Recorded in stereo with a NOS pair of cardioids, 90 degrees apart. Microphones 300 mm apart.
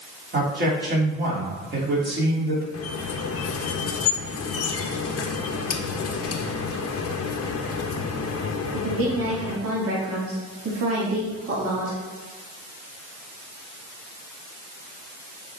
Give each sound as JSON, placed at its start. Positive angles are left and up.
{"t": 0.3, "sound": "a man speaking", "azimuth_deg": -35, "distance_m": 3.0}
{"t": 2.7, "sound": "a squeak", "azimuth_deg": 50, "distance_m": 0.9}
{"t": 8.7, "sound": "a woman speaking", "azimuth_deg": -50, "distance_m": 2.0}